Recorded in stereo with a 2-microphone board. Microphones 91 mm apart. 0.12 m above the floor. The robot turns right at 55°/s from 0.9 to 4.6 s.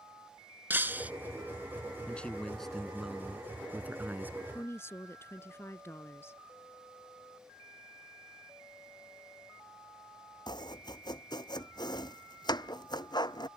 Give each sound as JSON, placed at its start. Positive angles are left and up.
{"t": 0.7, "sound": "breaking glass", "side_deg": -20}
{"t": 2.1, "sound": "a man speaking", "side_deg": 15}
{"t": 4.5, "sound": "a woman speaking", "side_deg": 25}
{"t": 10.5, "sound": "chopping", "side_deg": 50}